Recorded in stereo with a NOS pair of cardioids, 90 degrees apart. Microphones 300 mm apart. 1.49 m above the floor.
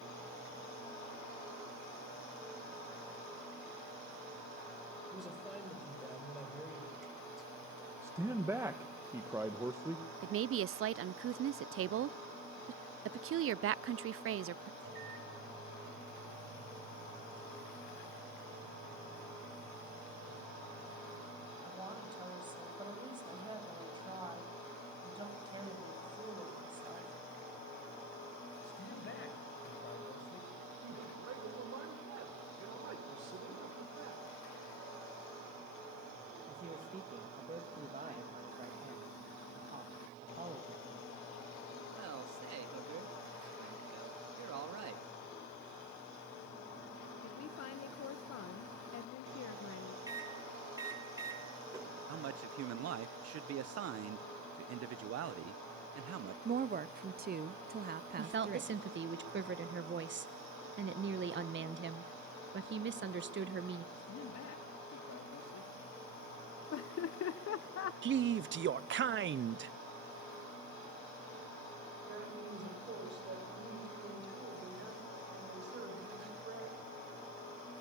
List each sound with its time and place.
5.1 s a man speaking: straight ahead, 7.5 m
8.0 s a man speaking: 10° right, 1.4 m
10.2 s a woman speaking: 55° right, 0.5 m
14.8 s a microwave: 40° right, 6.5 m
21.6 s a woman speaking: 15° right, 8 m
28.6 s a man speaking: 40° left, 6.5 m
30.8 s a man speaking: 60° right, 4.5 m
36.5 s a man speaking: 25° right, 2.5 m
41.9 s a man speaking: 70° right, 2.5 m
47.2 s a woman speaking: 65° left, 1.6 m
50.1 s a microwave: 15° right, 6 m
52.1 s a man speaking: 60° right, 0.7 m
56.5 s a woman speaking: 35° right, 0.7 m
58.2 s a woman speaking: 40° right, 1.3 m
64.0 s a man speaking: 65° left, 2.5 m
66.7 s laughter: 55° left, 1.1 m
68.0 s a man speaking: 40° right, 0.7 m
72.0 s a woman speaking: 40° right, 8 m